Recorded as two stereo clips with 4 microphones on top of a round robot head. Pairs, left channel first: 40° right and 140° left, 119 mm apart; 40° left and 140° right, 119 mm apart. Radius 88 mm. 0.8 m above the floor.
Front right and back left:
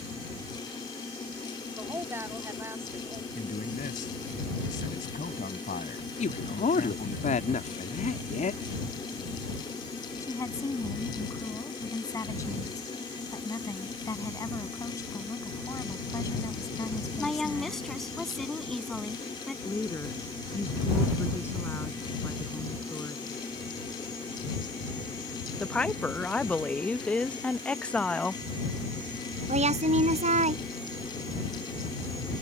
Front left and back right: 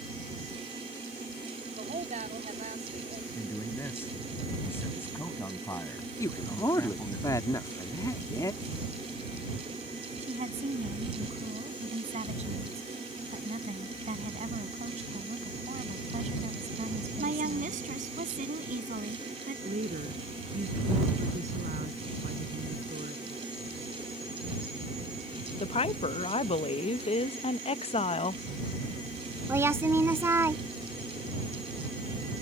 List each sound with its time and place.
1.8 s a woman speaking: 155° right
3.3 s a man speaking: 30° right
6.2 s a man speaking: 25° right
10.2 s a woman speaking: 105° right
17.2 s a woman speaking: 130° right
19.6 s a woman speaking: 110° right
25.6 s a woman speaking: 35° left
29.5 s a woman speaking: 150° left